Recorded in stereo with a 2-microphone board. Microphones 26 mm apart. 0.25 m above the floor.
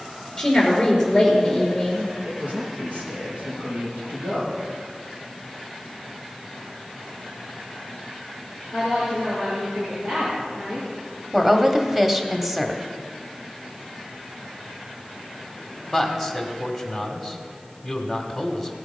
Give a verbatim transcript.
She never reads late in the evening. It was up these stairs before you needed to go. I'd like to know how you figured that, right? Pour over the fish and serve. But, said Fortunatus, you have not told us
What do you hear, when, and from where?
0.4 s a woman speaking: 5° left (ahead or behind), 5 m
2.2 s a man speaking: 65° right (ahead or behind), 5 m
8.7 s a woman speaking: 70° right (ahead or behind), 5 m
11.3 s a woman speaking: 10° right (ahead or behind), 1.1 m
15.9 s a man speaking: centre (ahead or behind), 1.5 m